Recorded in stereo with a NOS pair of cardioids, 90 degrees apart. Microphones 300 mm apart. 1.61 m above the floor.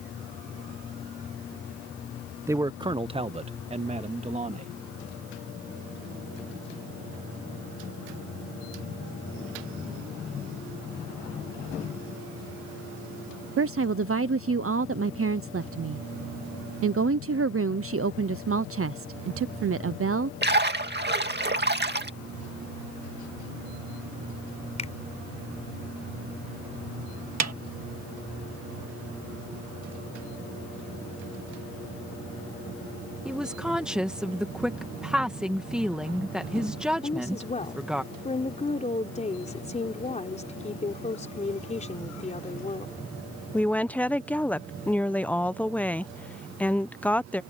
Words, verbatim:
They were Colonel Talbot and Madame Delaunay. First, I will divide with you all that my parents left me. And going to her room, she opened a small chest and took from it a bell He was conscious of the quick passing feeling that his judgment well, forgot. For in the good old days it seemed wise to keep in close communication with the other world. We went at a gallop nearly all the way and got there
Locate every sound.
2.5 s a man speaking: 10° right; by 4.8 s 25° right
13.6 s a woman speaking: 50° right
20.4 s a splash: 35° right
24.8 s a finger snap: 20° left
27.4 s a snare drum: 65° right
33.2 s a woman speaking: 5° right
37.0 s a woman speaking: 25° left
43.5 s a woman speaking: 5° left